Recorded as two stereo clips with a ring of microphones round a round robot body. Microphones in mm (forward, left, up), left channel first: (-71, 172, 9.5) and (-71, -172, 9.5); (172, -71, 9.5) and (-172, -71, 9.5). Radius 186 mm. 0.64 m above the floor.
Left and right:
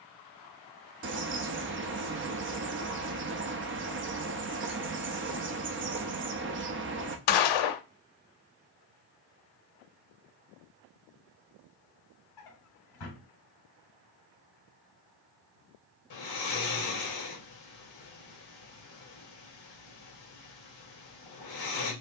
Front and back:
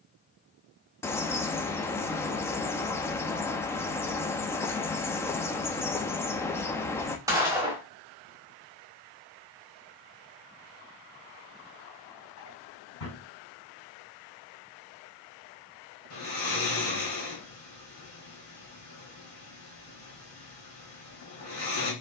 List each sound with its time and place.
1.0 s a bird: 80° right, 0.7 m
7.3 s a gunshot: 100° left, 0.8 m
12.4 s a drawer: 55° left, 3 m
16.1 s snoring: 50° left, 2.5 m